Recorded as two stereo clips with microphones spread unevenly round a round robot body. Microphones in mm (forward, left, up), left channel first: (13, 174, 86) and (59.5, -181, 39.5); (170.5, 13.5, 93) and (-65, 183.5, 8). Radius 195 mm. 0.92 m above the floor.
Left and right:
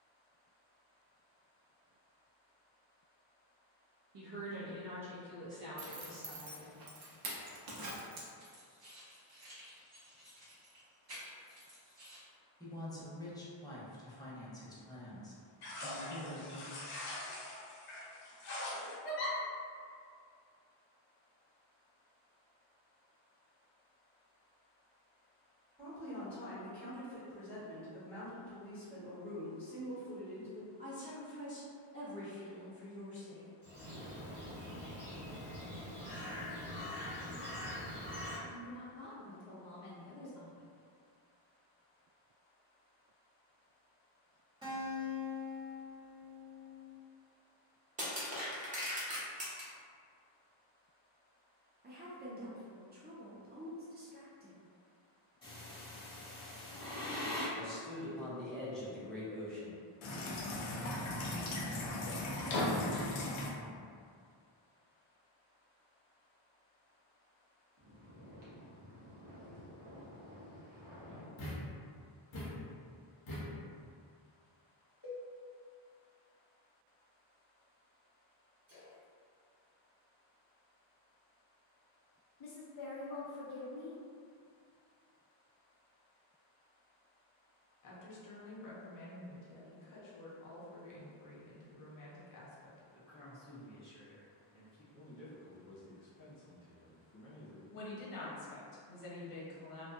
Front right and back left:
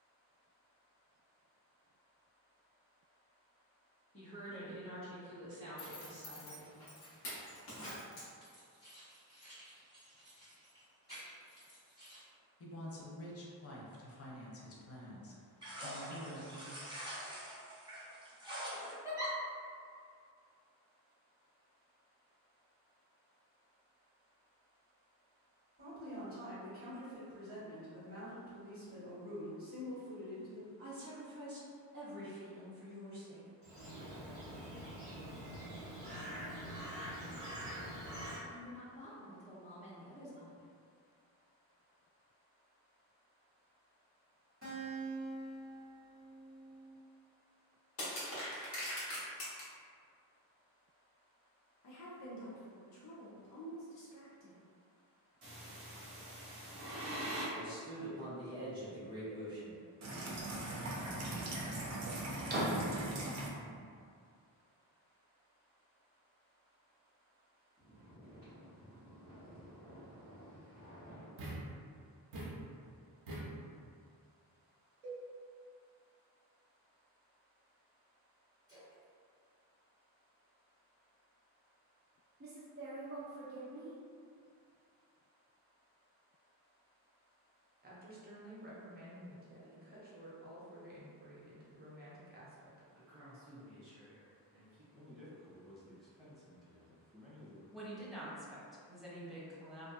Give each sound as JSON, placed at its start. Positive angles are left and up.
{"t": 4.1, "sound": "a woman speaking", "azimuth_deg": -95, "distance_m": 0.6}
{"t": 5.8, "sound": "a zipper", "azimuth_deg": -55, "distance_m": 0.5}
{"t": 8.4, "sound": "keys jangling", "azimuth_deg": -130, "distance_m": 1.6}
{"t": 12.6, "sound": "a woman speaking", "azimuth_deg": 15, "distance_m": 0.7}
{"t": 15.6, "sound": "a splash", "azimuth_deg": 75, "distance_m": 0.8}
{"t": 19.1, "sound": "a giggle", "azimuth_deg": 50, "distance_m": 1.0}
{"t": 25.8, "sound": "a woman speaking", "azimuth_deg": -170, "distance_m": 1.5}
{"t": 30.8, "sound": "a woman speaking", "azimuth_deg": 170, "distance_m": 1.7}
{"t": 33.6, "sound": "a bird", "azimuth_deg": 160, "distance_m": 1.6}
{"t": 38.5, "sound": "a woman speaking", "azimuth_deg": 45, "distance_m": 0.6}
{"t": 44.6, "sound": "a guitar", "azimuth_deg": -160, "distance_m": 1.1}
{"t": 48.0, "sound": "crushing", "azimuth_deg": -50, "distance_m": 1.0}
{"t": 51.8, "sound": "a woman speaking", "azimuth_deg": -45, "distance_m": 0.6}
{"t": 55.4, "sound": "breathing", "azimuth_deg": 170, "distance_m": 1.2}
{"t": 57.5, "sound": "a man speaking", "azimuth_deg": -170, "distance_m": 0.7}
{"t": 60.0, "sound": "dripping", "azimuth_deg": 110, "distance_m": 0.6}
{"t": 62.5, "sound": "a door slam", "azimuth_deg": 85, "distance_m": 0.7}
{"t": 67.8, "sound": "snoring", "azimuth_deg": -125, "distance_m": 0.6}
{"t": 71.4, "sound": "a thud", "azimuth_deg": 130, "distance_m": 0.7}
{"t": 75.0, "sound": "a cowbell", "azimuth_deg": -120, "distance_m": 1.5}
{"t": 78.7, "sound": "a splash", "azimuth_deg": -135, "distance_m": 1.7}
{"t": 82.4, "sound": "a woman speaking", "azimuth_deg": 120, "distance_m": 0.5}
{"t": 87.8, "sound": "a woman speaking", "azimuth_deg": 125, "distance_m": 0.7}
{"t": 92.9, "sound": "a man speaking", "azimuth_deg": 175, "distance_m": 0.6}
{"t": 94.9, "sound": "a man speaking", "azimuth_deg": 65, "distance_m": 1.1}
{"t": 97.7, "sound": "a woman speaking", "azimuth_deg": 60, "distance_m": 1.0}